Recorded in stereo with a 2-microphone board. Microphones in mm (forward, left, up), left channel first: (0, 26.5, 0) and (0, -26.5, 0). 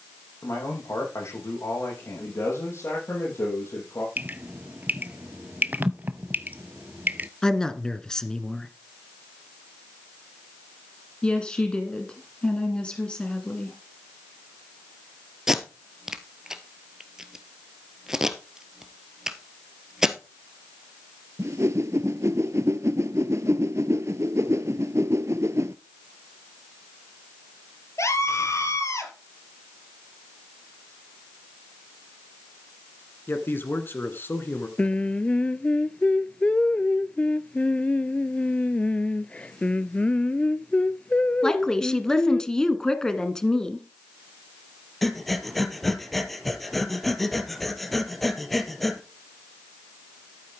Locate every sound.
0.4 s a man speaking: 60° left (ahead or behind), 8.5 m
2.2 s a man speaking: 55° left (ahead or behind), 6 m
4.2 s dripping: 35° right (ahead or behind), 0.6 m
7.4 s a man speaking: 10° left (ahead or behind), 1.3 m
11.2 s a woman speaking: 15° left (ahead or behind), 1.6 m
15.5 s tape being pulled: 10° right (ahead or behind), 1.4 m
21.4 s a whoosh: 65° right (ahead or behind), 0.5 m
28.0 s a scream: 65° left (ahead or behind), 3.5 m
33.3 s a man speaking: 40° left (ahead or behind), 1.5 m
34.8 s singing: 20° left (ahead or behind), 0.6 m
41.4 s a woman speaking: 10° left (ahead or behind), 1.4 m
45.0 s breathing: centre (ahead or behind), 1.6 m